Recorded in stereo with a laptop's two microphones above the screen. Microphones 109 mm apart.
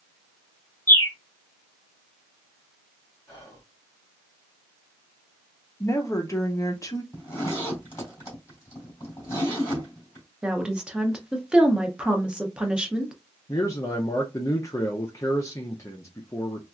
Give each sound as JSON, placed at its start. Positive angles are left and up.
{"t": 0.9, "sound": "a bird", "side_deg": 20, "distance_m": 2.0}
{"t": 3.3, "sound": "whispering", "side_deg": 30, "distance_m": 2.5}
{"t": 5.8, "sound": "a woman speaking", "side_deg": 30, "distance_m": 0.7}
{"t": 7.1, "sound": "a zipper", "side_deg": 25, "distance_m": 3.0}
{"t": 10.4, "sound": "a woman speaking", "side_deg": -10, "distance_m": 0.6}
{"t": 13.5, "sound": "a man speaking", "side_deg": 30, "distance_m": 0.5}